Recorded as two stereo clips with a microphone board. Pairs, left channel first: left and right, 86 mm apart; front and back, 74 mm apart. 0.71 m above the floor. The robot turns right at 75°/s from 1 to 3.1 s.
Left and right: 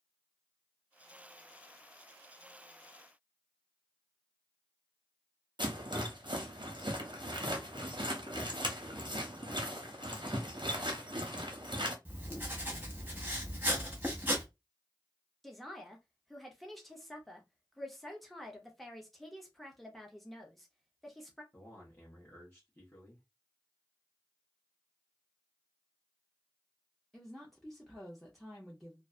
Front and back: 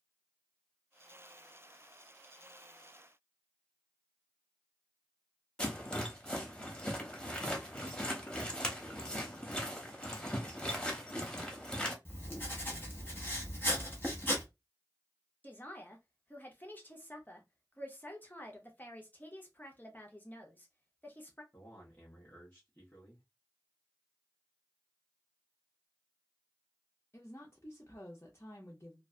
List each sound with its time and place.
5.6 s a rattle: 80° right, 0.7 m
12.1 s writing: 35° right, 1.0 m
15.4 s a man speaking: 5° left, 0.7 m
21.5 s a man speaking: 50° left, 0.9 m
27.1 s a woman speaking: straight ahead, 0.6 m